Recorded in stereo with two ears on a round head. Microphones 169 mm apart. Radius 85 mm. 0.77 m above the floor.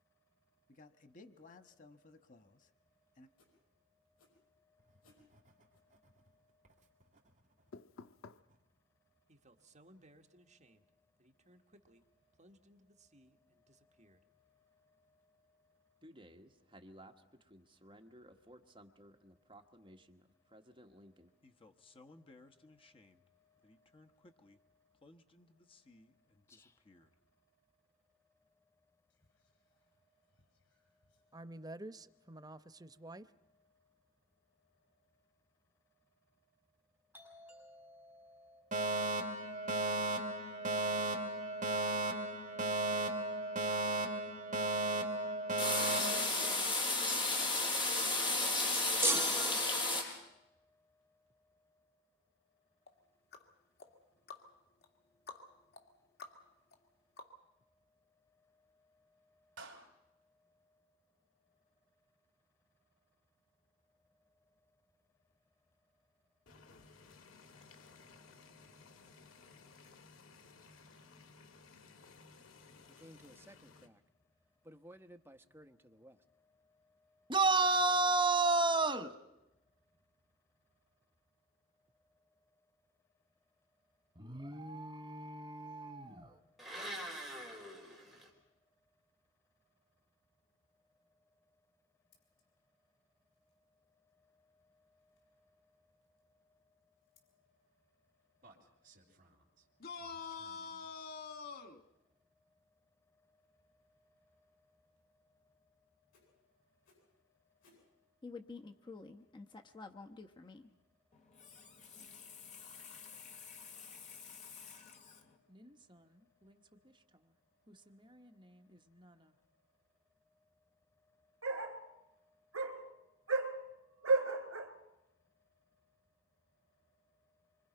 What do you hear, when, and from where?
0.7 s a man speaking: 45° left (ahead or behind), 1.1 m
3.4 s a whoosh: 85° left, 6 m
4.8 s writing: 40° right (ahead or behind), 2.5 m
7.7 s knocking: 80° left, 0.7 m
9.3 s a man speaking: 40° right (ahead or behind), 1.4 m
16.0 s a man speaking: 25° right (ahead or behind), 1.5 m
21.4 s a man speaking: 30° left (ahead or behind), 1.2 m
26.5 s whispering: 15° left (ahead or behind), 0.6 m
29.1 s whispering: 75° left (ahead or behind), 5 m
31.3 s a woman speaking: 20° right (ahead or behind), 0.6 m
37.1 s a doorbell: 10° right (ahead or behind), 8 m
38.7 s a fire alarm: 40° right (ahead or behind), 2.5 m
45.6 s frying: 25° left (ahead or behind), 5 m
49.0 s a chime: 15° right (ahead or behind), 0.8 m
52.9 s ticking: 55° left (ahead or behind), 2 m
59.6 s a clap: 70° right (ahead or behind), 3 m
66.5 s boiling: 80° left, 1.8 m
72.9 s a man speaking: 15° right (ahead or behind), 0.9 m
77.3 s a shout: 25° right (ahead or behind), 0.8 m
84.2 s an alarm: 25° right (ahead or behind), 1.1 m
86.6 s a blender: centre (ahead or behind), 4 m
92.1 s scissors: 75° left (ahead or behind), 5 m
98.4 s a man speaking: 45° right (ahead or behind), 3.5 m
99.8 s a shout: 50° left (ahead or behind), 1.7 m
106.1 s a whoosh: 80° left, 9 m
108.2 s a woman speaking: 25° left (ahead or behind), 0.9 m
111.1 s a running tap: 40° left (ahead or behind), 2 m
115.5 s a woman speaking: 25° right (ahead or behind), 1.2 m
121.4 s a dog barking: 85° right, 2 m